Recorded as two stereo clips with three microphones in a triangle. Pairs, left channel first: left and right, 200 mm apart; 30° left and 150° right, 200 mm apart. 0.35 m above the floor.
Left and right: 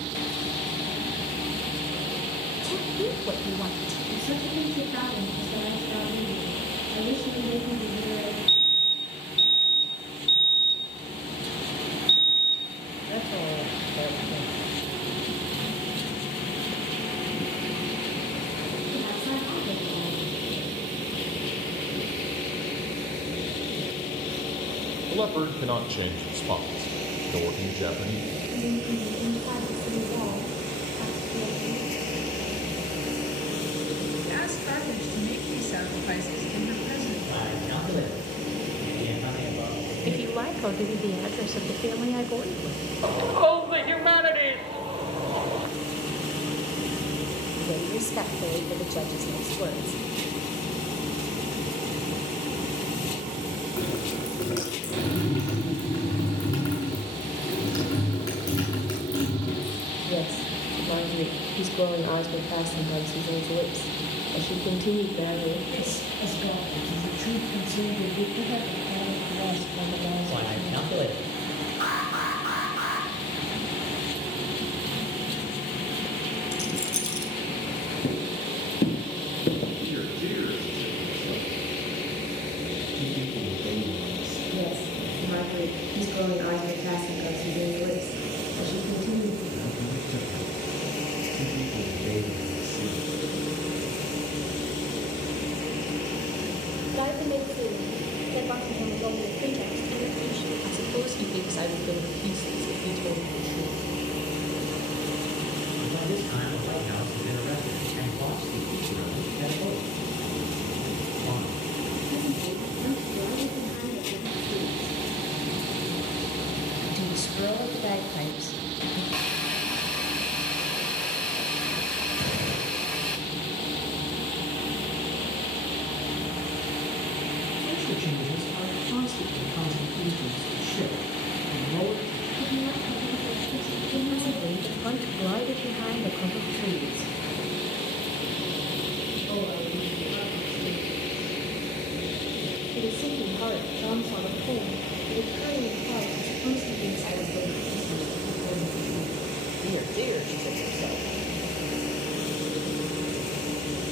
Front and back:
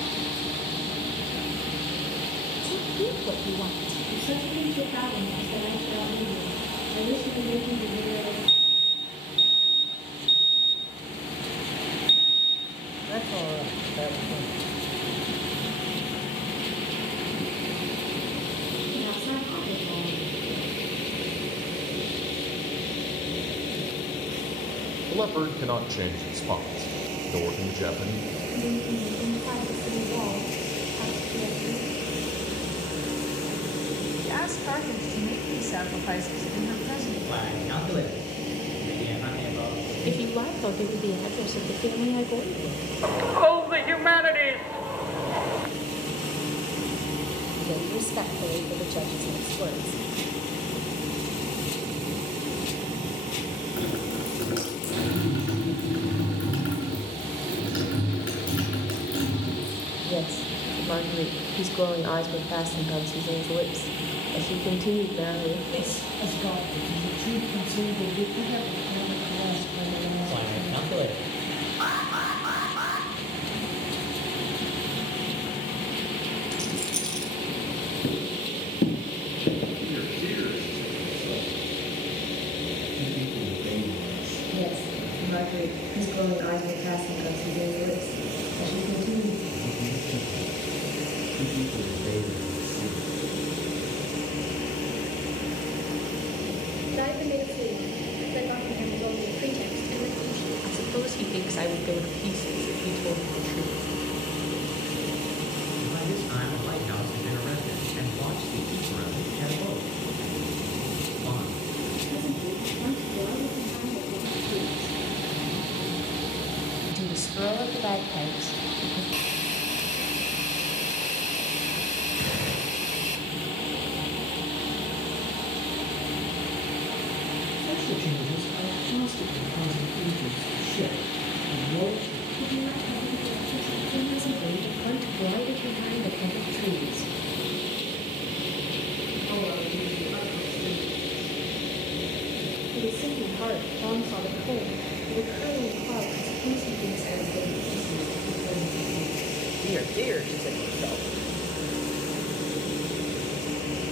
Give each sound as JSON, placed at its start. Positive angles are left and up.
{"t": 2.6, "sound": "a woman speaking", "azimuth_deg": -5, "distance_m": 1.0}
{"t": 4.1, "sound": "a woman speaking", "azimuth_deg": -105, "distance_m": 5.5}
{"t": 8.5, "sound": "a fire alarm", "azimuth_deg": 130, "distance_m": 2.5}
{"t": 13.1, "sound": "a man speaking", "azimuth_deg": 105, "distance_m": 1.3}
{"t": 18.9, "sound": "a woman speaking", "azimuth_deg": -25, "distance_m": 4.5}
{"t": 25.1, "sound": "a man speaking", "azimuth_deg": -105, "distance_m": 1.2}
{"t": 28.5, "sound": "a woman speaking", "azimuth_deg": -95, "distance_m": 1.5}
{"t": 34.2, "sound": "a woman speaking", "azimuth_deg": 105, "distance_m": 2.0}
{"t": 37.3, "sound": "a man speaking", "azimuth_deg": -50, "distance_m": 6.0}
{"t": 40.1, "sound": "a woman speaking", "azimuth_deg": -10, "distance_m": 1.1}
{"t": 43.0, "sound": "a shout", "azimuth_deg": -80, "distance_m": 1.0}
{"t": 47.6, "sound": "a woman speaking", "azimuth_deg": 155, "distance_m": 1.1}
{"t": 53.8, "sound": "dripping", "azimuth_deg": 20, "distance_m": 6.5}
{"t": 60.1, "sound": "a woman speaking", "azimuth_deg": 90, "distance_m": 1.2}
{"t": 65.7, "sound": "a man speaking", "azimuth_deg": 90, "distance_m": 3.0}
{"t": 68.4, "sound": "a woman speaking", "azimuth_deg": -140, "distance_m": 2.5}
{"t": 70.3, "sound": "a man speaking", "azimuth_deg": -110, "distance_m": 1.7}
{"t": 71.8, "sound": "an alarm", "azimuth_deg": -80, "distance_m": 3.0}
{"t": 76.5, "sound": "a rattle", "azimuth_deg": 115, "distance_m": 1.9}
{"t": 78.0, "sound": "footsteps", "azimuth_deg": 50, "distance_m": 4.0}
{"t": 79.8, "sound": "a man speaking", "azimuth_deg": -115, "distance_m": 4.5}
{"t": 83.0, "sound": "a man speaking", "azimuth_deg": -155, "distance_m": 2.0}
{"t": 84.5, "sound": "a woman speaking", "azimuth_deg": -115, "distance_m": 4.5}
{"t": 89.5, "sound": "a man speaking", "azimuth_deg": 75, "distance_m": 2.0}
{"t": 91.3, "sound": "a man speaking", "azimuth_deg": -70, "distance_m": 3.0}
{"t": 96.9, "sound": "a woman speaking", "azimuth_deg": -140, "distance_m": 1.8}
{"t": 100.6, "sound": "a woman speaking", "azimuth_deg": -50, "distance_m": 1.5}
{"t": 105.8, "sound": "a man speaking", "azimuth_deg": -55, "distance_m": 4.5}
{"t": 112.1, "sound": "a woman speaking", "azimuth_deg": -80, "distance_m": 7.0}
{"t": 116.9, "sound": "a woman speaking", "azimuth_deg": 105, "distance_m": 1.6}
{"t": 119.1, "sound": "a hiss", "azimuth_deg": 5, "distance_m": 1.5}
{"t": 122.2, "sound": "a gunshot", "azimuth_deg": -135, "distance_m": 3.5}
{"t": 127.6, "sound": "a man speaking", "azimuth_deg": -5, "distance_m": 4.0}
{"t": 132.4, "sound": "a woman speaking", "azimuth_deg": 20, "distance_m": 4.0}
{"t": 134.1, "sound": "a woman speaking", "azimuth_deg": 10, "distance_m": 1.5}
{"t": 139.3, "sound": "a woman speaking", "azimuth_deg": 30, "distance_m": 5.5}
{"t": 142.8, "sound": "a woman speaking", "azimuth_deg": 100, "distance_m": 1.6}
{"t": 146.2, "sound": "a woman speaking", "azimuth_deg": -5, "distance_m": 4.0}
{"t": 149.6, "sound": "a man speaking", "azimuth_deg": -50, "distance_m": 1.1}